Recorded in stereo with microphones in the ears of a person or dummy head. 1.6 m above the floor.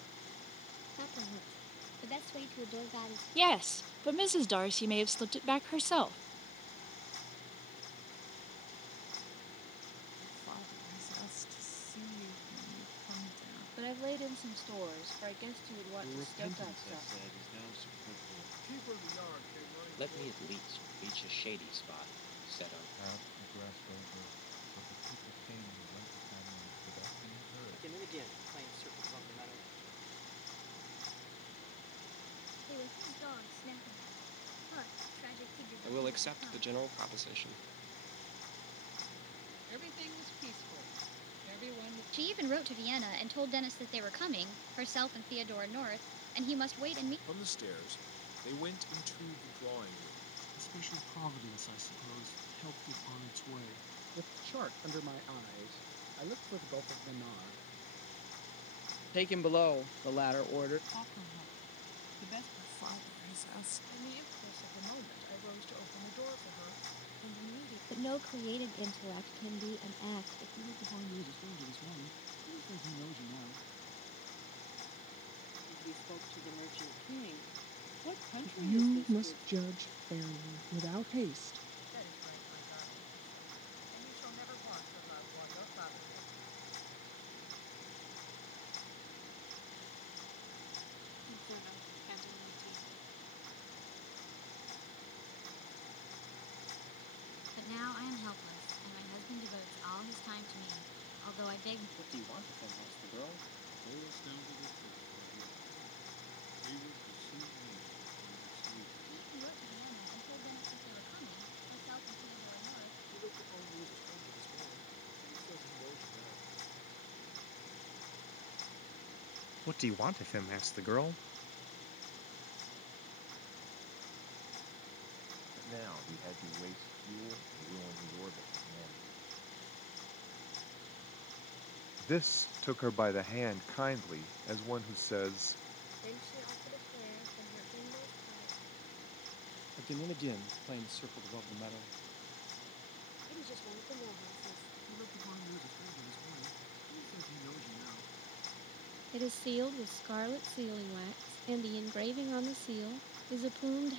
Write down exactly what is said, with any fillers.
Not the hook. The best way to adore God is... Yes, but Missus Darcy may have slipped it back herself. Father wants us to see you when you come down. But I've laid in some stores, for I guessed you would want to stoke up stuff. Let me at least reach a shady spot, said Uncle. The grass over, but the people came and went to family without being heard. Again and again, playing circles on the meadow. Hey, with his dog snapping. Huh, tragic figure. I will accept the general proposition. Everything was peaceful. Everyone... She even wrote to Vienna and told Dennis that they were coming, herself and Theodora North, and he must wait and meet... From the stairs, they went into the drawing room. A special providence, I suppose, helped it on its way. With the chart under my eyes, I looked for the Gulf of Vannarr. Take him below, the latter ordered. The best my father has asked. In the impulse of the moment, I rose to open the door for her, and immediately... But no creative intellect can be an act. If you look behind me as a stranger this morning, I don't think he knows you now. We spoke to the merchant king. What country you is this? You must with? Judge fairly, without haste. That is right, my darling. And you shall never want to love while your father lives. Inferno, Canton nineteen. But now I am helpless, and my husband devotes all his time to me, although I beg... What do you want to come house the girl? Boils down to the truth. They were to suit me. What do you want of him? Asked the girl. But now he had to waste fuel and ruin his orbit again. This took her by the hand kindly, as one who says, then she offered a prayer from her inmost heart. Again and again, planes circled above the meadow. It was just one of the Millhouses. He looked upon you as a stranger this morning. He says he knows you now. It is sealed with scarlet sealing wax, and the engraving on the seal is a plumed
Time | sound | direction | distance
1.0 | a woman speaking | 45° left (ahead or behind) | ?
3.4 | a woman speaking | 5° left (ahead or behind) | ?
10.2 | a woman speaking | 55° left (ahead or behind) | ?
13.8 | a woman speaking | 20° right (ahead or behind) | ?
16.0 | a man speaking | 5° left (ahead or behind) | ?
18.6 | a man speaking | 60° left (ahead or behind) | ?
20.0 | a man speaking | 30° left (ahead or behind) | ?
23.0 | a man speaking | 50° left (ahead or behind) | ?
27.7 | a man speaking | 5° right (ahead or behind) | ?
32.7 | a woman speaking | 60° left (ahead or behind) | ?
35.8 | a man speaking | 50° right (ahead or behind) | ?
39.7 | a woman speaking | 35° right (ahead or behind) | ?
42.1 | a woman speaking | 40° right (ahead or behind) | ?
47.3 | a man speaking | 75° left (ahead or behind) | ?
50.5 | a man speaking | 40° left (ahead or behind) | ?
54.1 | a man speaking | 55° right (ahead or behind) | ?
59.1 | a woman speaking | 40° left (ahead or behind) | ?
60.9 | a woman speaking | 35° left (ahead or behind) | ?
62.6 | a woman speaking | 60° left (ahead or behind) | ?
63.9 | a woman speaking | 65° left (ahead or behind) | ?
67.9 | a woman speaking | 25° left (ahead or behind) | ?
70.6 | a man speaking | 30° left (ahead or behind) | ?
75.7 | a woman speaking | 30° left (ahead or behind) | ?
78.5 | a woman speaking | 20° right (ahead or behind) | ?
81.9 | a woman speaking | 60° left (ahead or behind) | ?
91.3 | a woman speaking | 85° left | ?
97.6 | a woman speaking | 70° left (ahead or behind) | ?
102.0 | a man speaking | 30° left (ahead or behind) | ?
103.8 | a man speaking | 60° left (ahead or behind) | ?
109.0 | a woman speaking | 70° left (ahead or behind) | ?
113.1 | a man speaking | 45° left (ahead or behind) | ?
119.7 | a man speaking | 50° left (ahead or behind) | ?
125.6 | a man speaking | 20° right (ahead or behind) | ?
132.0 | a man speaking | 10° left (ahead or behind) | ?
136.0 | a woman speaking | 50° left (ahead or behind) | ?
139.8 | a man speaking | 25° left (ahead or behind) | ?
143.3 | a woman speaking | 40° left (ahead or behind) | ?
144.9 | a man speaking | 85° left | ?
149.1 | a woman speaking | 25° right (ahead or behind) | ?